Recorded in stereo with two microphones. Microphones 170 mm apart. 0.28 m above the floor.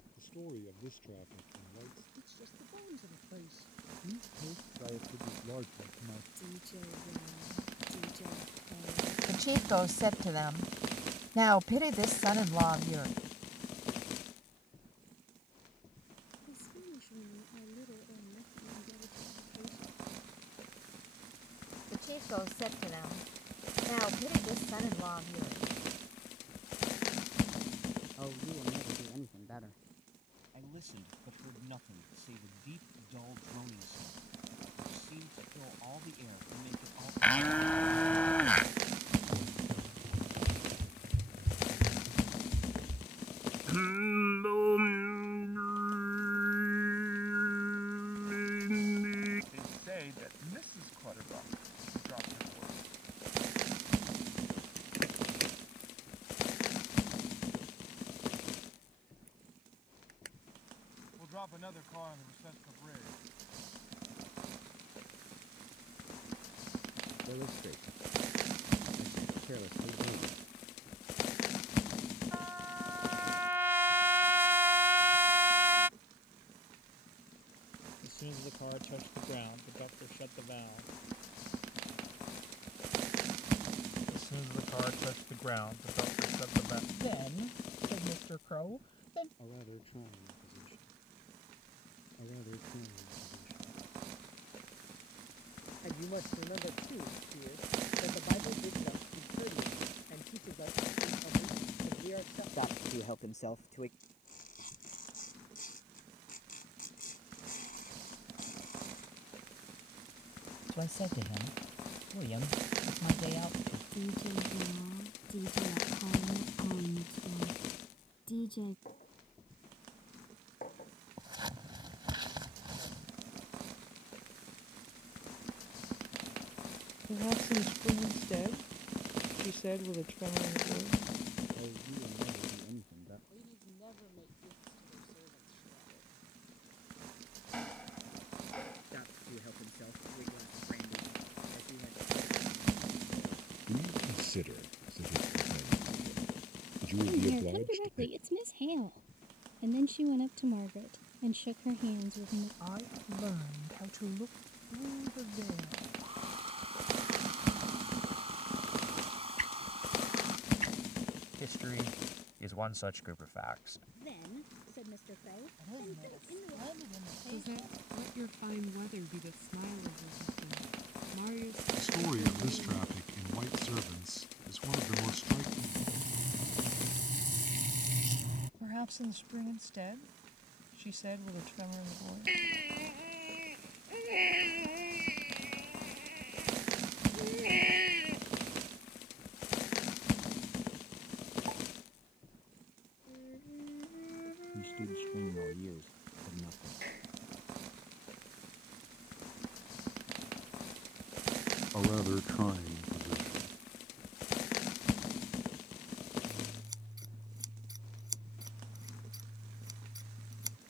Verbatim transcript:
The story of this traffic highlights... It's just the bones of a place. These coast diet produce large amounts. The chieftain said to them, "Now pity this son-in-law of yours." The Spanish women are little or nothing indebted to education. The chieftain said to them, "Now pity this son-in-law of yours." Oh, you will never do anything better. I listened, but heard nothing save a deep, dull, droning sound, which seemed to fill all the air and make it all... They say that Missus Clutterbuck dropped her word. Drop another car on the Reseska Bridge. Illustration. Carelessly done. As soon as the car touched the ground, the doctor shut the valve. As soon as the car touched the ground, the doctor shut the valve. Then, said Mister Crow, then a rather trying position. A rather trying position. And you must remember too, dear, that the Bible bids us be courteous and teaches us to treat others as we ourselves. Stopped to help himself to a... So I said to him, "William, it's my day out." D J Brown, D J at home on the tour. D J... Perhaps in spring instead, she said with a trembling voice. Oh, you will never do anything that... Ladies never make gifts to their servants, she added. Stopped to help himself to a glass of brandy, as he had... Do you consider, said his companion, that you would be obliged to... directly, it's Miss Hale. And then she went up to Margaret and shook her hands with me. I learned how to look through the veil. History is one such group of facts. Then, said Mister Crow, then put it in the water. Does that let your fine weather be the smile of your husband? Marius... The story of this traffic in white servants is one of the most striking. Perhaps in the spring instead, she said with a tremor in the voice. He stood screaming all years, but nothing. A rather trying position.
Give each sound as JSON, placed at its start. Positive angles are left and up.
{"t": 0.2, "sound": "a man speaking", "side_deg": 55}
{"t": 2.2, "sound": "a man speaking", "side_deg": -80}
{"t": 4.0, "sound": "a man speaking", "side_deg": -25}
{"t": 6.4, "sound": "a woman speaking", "side_deg": 0}
{"t": 9.3, "sound": "a woman speaking", "side_deg": -20}
{"t": 16.4, "sound": "a woman speaking", "side_deg": 60}
{"t": 21.9, "sound": "a woman speaking", "side_deg": 20}
{"t": 28.2, "sound": "a man speaking", "side_deg": 0}
{"t": 30.5, "sound": "a man speaking", "side_deg": -45}
{"t": 37.2, "sound": "a blender", "side_deg": 10}
{"t": 39.3, "sound": "running footsteps", "side_deg": -25}
{"t": 43.7, "sound": "singing", "side_deg": -10}
{"t": 49.5, "sound": "a woman speaking", "side_deg": -10}
{"t": 54.8, "sound": "crushing", "side_deg": -65}
{"t": 61.2, "sound": "a man speaking", "side_deg": 10}
{"t": 67.3, "sound": "a man speaking", "side_deg": -70}
{"t": 72.3, "sound": "a trumpet", "side_deg": -15}
{"t": 78.0, "sound": "a man speaking", "side_deg": 60}
{"t": 84.1, "sound": "a man speaking", "side_deg": 25}
{"t": 86.9, "sound": "a woman speaking", "side_deg": 30}
{"t": 89.4, "sound": "a man speaking", "side_deg": 35}
{"t": 92.2, "sound": "a man speaking", "side_deg": 65}
{"t": 95.8, "sound": "a woman speaking", "side_deg": 50}
{"t": 102.5, "sound": "a man speaking", "side_deg": 40}
{"t": 104.0, "sound": "tearing paper", "side_deg": 55}
{"t": 110.7, "sound": "a man speaking", "side_deg": 40}
{"t": 113.9, "sound": "a woman speaking", "side_deg": 30}
{"t": 118.8, "sound": "a clink", "side_deg": 55}
{"t": 121.2, "sound": "scissors", "side_deg": -30}
{"t": 127.1, "sound": "a woman speaking", "side_deg": 10}
{"t": 131.6, "sound": "a man speaking", "side_deg": -75}
{"t": 133.3, "sound": "a woman speaking", "side_deg": 30}
{"t": 137.5, "sound": "ticking", "side_deg": 10}
{"t": 138.9, "sound": "a man speaking", "side_deg": 75}
{"t": 143.7, "sound": "a man speaking", "side_deg": -60}
{"t": 147.1, "sound": "a woman speaking", "side_deg": -55}
{"t": 152.6, "sound": "a woman speaking", "side_deg": -20}
{"t": 156.0, "sound": "a hair dryer", "side_deg": -35}
{"t": 159.4, "sound": "a whoosh", "side_deg": -50}
{"t": 161.4, "sound": "a man speaking", "side_deg": 20}
{"t": 163.9, "sound": "a woman speaking", "side_deg": 80}
{"t": 165.6, "sound": "a woman speaking", "side_deg": -30}
{"t": 167.3, "sound": "a woman speaking", "side_deg": -65}
{"t": 171.8, "sound": "a man speaking", "side_deg": 0}
{"t": 175.6, "sound": "frying", "side_deg": -50}
{"t": 178.6, "sound": "a woman speaking", "side_deg": -50}
{"t": 182.3, "sound": "a baby crying", "side_deg": -65}
{"t": 191.5, "sound": "a pop", "side_deg": -45}
{"t": 193.1, "sound": "a flute", "side_deg": 60}
{"t": 194.5, "sound": "a man speaking", "side_deg": 10}
{"t": 196.8, "sound": "a clap", "side_deg": -80}
{"t": 201.7, "sound": "a man speaking", "side_deg": 0}
{"t": 206.3, "sound": "scissors", "side_deg": -25}